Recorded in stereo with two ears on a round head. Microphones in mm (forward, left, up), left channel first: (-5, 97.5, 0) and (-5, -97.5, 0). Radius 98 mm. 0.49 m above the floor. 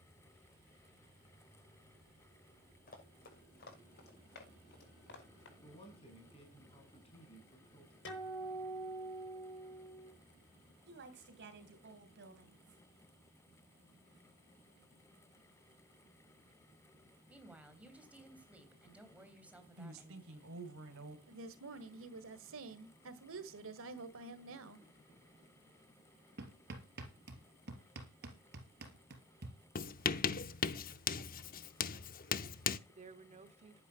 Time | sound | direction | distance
2.9 | running footsteps | 45° left (ahead or behind) | 7.5 m
5.6 | a man speaking | 30° left (ahead or behind) | 5.5 m
8.1 | a guitar | 55° left (ahead or behind) | 9 m
10.9 | a woman speaking | 55° right (ahead or behind) | 3.5 m
17.3 | a woman speaking | 5° right (ahead or behind) | 3 m
19.8 | a woman speaking | 70° right (ahead or behind) | 2.5 m
21.3 | a woman speaking | 65° right (ahead or behind) | 1.7 m
26.4 | hammering | 50° right (ahead or behind) | 3 m
29.8 | writing | 40° left (ahead or behind) | 0.7 m
32.9 | a woman speaking | 30° right (ahead or behind) | 1.1 m